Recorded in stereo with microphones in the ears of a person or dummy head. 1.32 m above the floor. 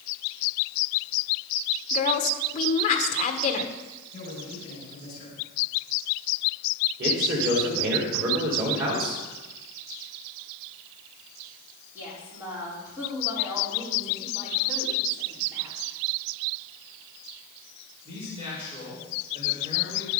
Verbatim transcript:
Girls, we must have dinner. Did Sir Joseph Maynard burgle his own house? Yes, love. Who by all means if you like food, such as that. These natural and apparently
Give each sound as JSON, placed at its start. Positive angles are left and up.
{"t": 1.9, "sound": "a woman speaking", "side_deg": 40, "distance_m": 1.2}
{"t": 4.1, "sound": "a man speaking", "side_deg": 40, "distance_m": 7.0}
{"t": 7.0, "sound": "a man speaking", "side_deg": -60, "distance_m": 4.0}
{"t": 11.9, "sound": "a woman speaking", "side_deg": -10, "distance_m": 4.0}
{"t": 18.1, "sound": "a man speaking", "side_deg": -35, "distance_m": 4.0}